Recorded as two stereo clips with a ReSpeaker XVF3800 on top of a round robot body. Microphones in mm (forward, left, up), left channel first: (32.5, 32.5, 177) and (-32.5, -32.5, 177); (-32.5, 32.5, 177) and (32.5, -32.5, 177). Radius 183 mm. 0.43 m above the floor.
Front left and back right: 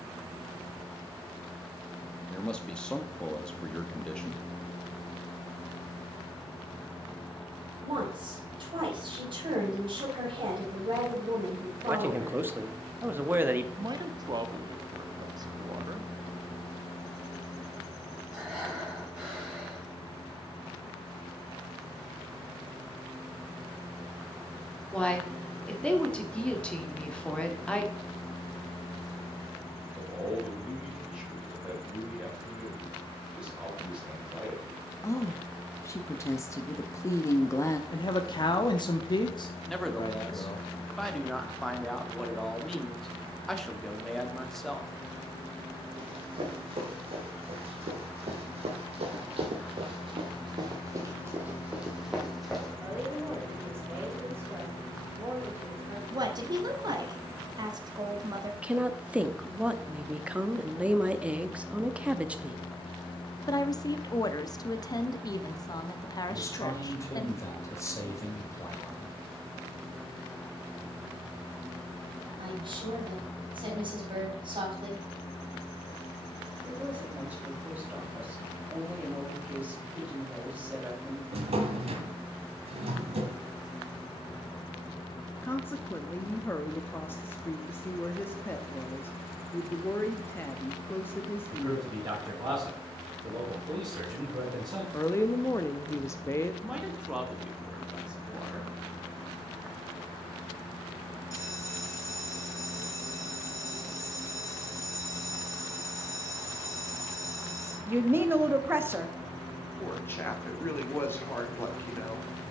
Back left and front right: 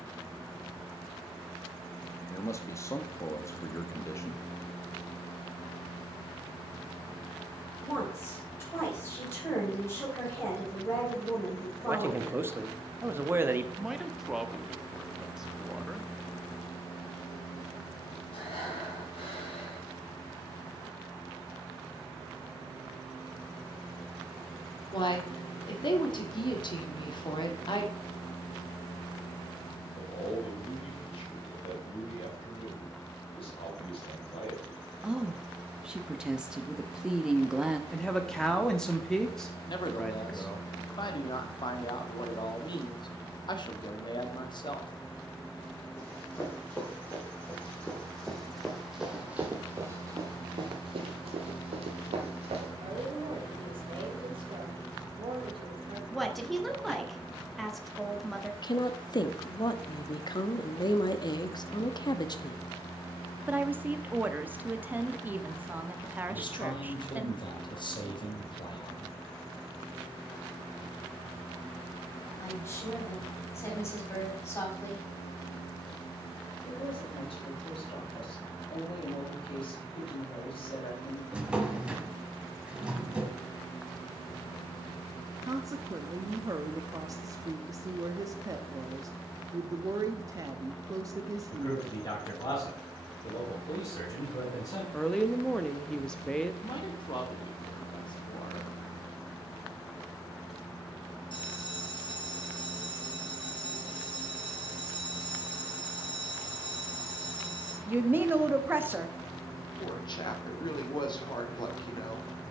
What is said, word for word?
There must be some cause for your condition. Once, twice, she turned and shook her head at the ragged woman who followed her. Watching him closely, I was aware that he might have probably overcast the water. Why, if they were to guillotine me for it, I'd... All the every afternoon is obvious anxiety. Oh, she pretends to be the pleading glass. And have a cow and some pigs? Nevertheless, if I do not find out what it all means, I shall go mad myself. What did he look like? Asked old mother. Cannot think what made me come and lay my eggs on a cabbage leaf. But I received orders to attend evensong at the parish church. Trying to invent a saving plan. I'm sure of it, said Missus Bird softly. There was a bunch in the post office. Over and over his pigeonhole set up in Consequently, he hurried across the street to see where his pet was, with the worried Tabby close at his heels. Proved to be Doctor Glassman, the local police surgeon who had been sent. Early in the morning, he was bathed. Might have probably overcast the water. You'd need a little pressure. Poor chap, it really was hard luck, you know.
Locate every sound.
2.3 s a man speaking: 115° left, 0.9 m
7.8 s a woman speaking: 160° right, 3.5 m
11.9 s a man speaking: 85° right, 1.0 m
13.8 s a man speaking: 130° right, 1.2 m
18.3 s breathing: 145° left, 3.5 m
24.9 s a woman speaking: 120° left, 2 m
29.9 s a man speaking: 150° left, 4.5 m
35.0 s a woman speaking: 30° left, 0.9 m
37.9 s a man speaking: 50° left, 1.0 m
39.7 s a man speaking: 130° left, 1.6 m
46.0 s running footsteps: 160° right, 3 m; by 52.7 s 40° right, 1.8 m
52.8 s a woman speaking: 65° right, 3 m
56.1 s a woman speaking: 135° right, 1.7 m
58.6 s a woman speaking: 155° left, 1.0 m
63.5 s a woman speaking: 20° left, 1.0 m
66.3 s a man speaking: 105° left, 2.0 m
72.4 s a woman speaking: 165° right, 3.5 m
76.7 s a woman speaking: 155° left, 4.5 m
81.3 s a drawer: 125° right, 1.1 m
85.4 s a woman speaking: 10° right, 0.9 m
91.5 s a man speaking: straight behind, 3.5 m
94.9 s a woman speaking: 60° left, 0.7 m
96.6 s a man speaking: 150° left, 2.5 m
101.3 s a bell: 100° left, 2.5 m
107.9 s a woman speaking: 90° right, 1.2 m
109.8 s a woman speaking: 110° left, 1.8 m